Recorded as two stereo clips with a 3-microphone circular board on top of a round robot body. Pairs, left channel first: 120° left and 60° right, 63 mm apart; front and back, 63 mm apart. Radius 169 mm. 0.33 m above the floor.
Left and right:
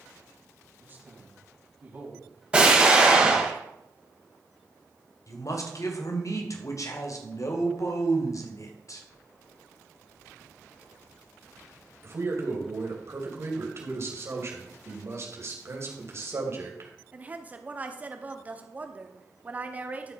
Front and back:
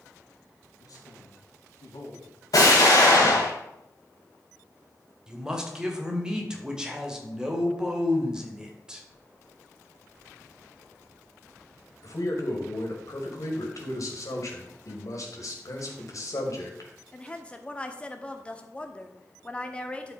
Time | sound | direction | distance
0.8 | a man speaking | 5° right | 4 m
2.5 | an explosion | 10° left | 3.5 m
5.3 | a man speaking | 105° left | 2.5 m
12.0 | a man speaking | 20° right | 3.5 m
17.1 | a woman speaking | 45° right | 1.5 m